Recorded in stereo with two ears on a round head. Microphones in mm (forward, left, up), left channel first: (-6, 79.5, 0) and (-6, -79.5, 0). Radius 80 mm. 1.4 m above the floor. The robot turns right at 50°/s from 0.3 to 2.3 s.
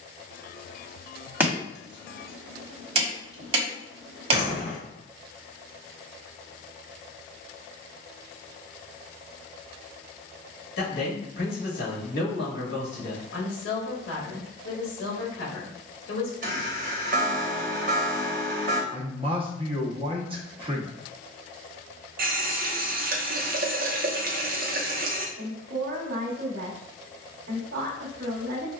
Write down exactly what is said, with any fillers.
That day, Prince Vasselli no longer boasted of on a silver platter with a silver cover. It was... I must be a white prince. And poor Eliza wept and thought of her eleven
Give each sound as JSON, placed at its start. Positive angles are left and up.
{"t": 1.4, "sound": "chopping", "side_deg": -10, "distance_m": 1.4}
{"t": 4.3, "sound": "a door slam", "side_deg": 60, "distance_m": 2.0}
{"t": 10.8, "sound": "a man speaking", "side_deg": 65, "distance_m": 1.9}
{"t": 13.3, "sound": "a woman speaking", "side_deg": 70, "distance_m": 1.6}
{"t": 16.4, "sound": "a chime", "side_deg": -45, "distance_m": 1.1}
{"t": 18.9, "sound": "a man speaking", "side_deg": -30, "distance_m": 1.0}
{"t": 22.2, "sound": "a running tap", "side_deg": -50, "distance_m": 0.7}
{"t": 25.4, "sound": "a woman speaking", "side_deg": -55, "distance_m": 1.2}